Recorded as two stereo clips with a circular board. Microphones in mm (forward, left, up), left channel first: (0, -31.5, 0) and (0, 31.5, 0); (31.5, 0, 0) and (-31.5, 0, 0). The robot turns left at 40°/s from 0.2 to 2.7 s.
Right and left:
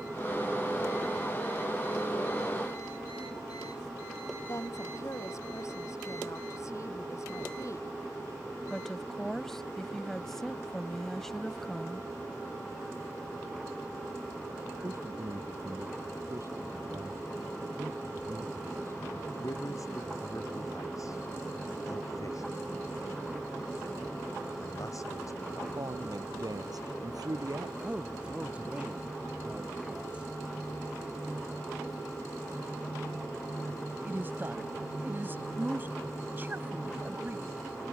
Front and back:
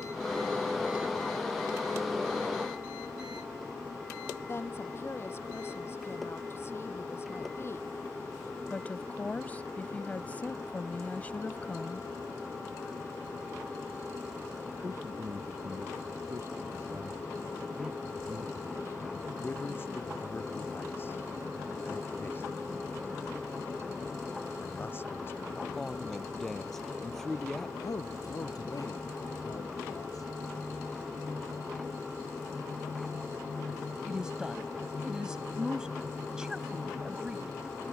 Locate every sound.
4.5 s a woman speaking: 50° right
8.7 s a woman speaking: 10° right
14.8 s a man speaking: 130° left
19.3 s a man speaking: 55° right
25.8 s a woman speaking: 85° left
27.8 s a man speaking: 20° left
34.1 s a woman speaking: 110° left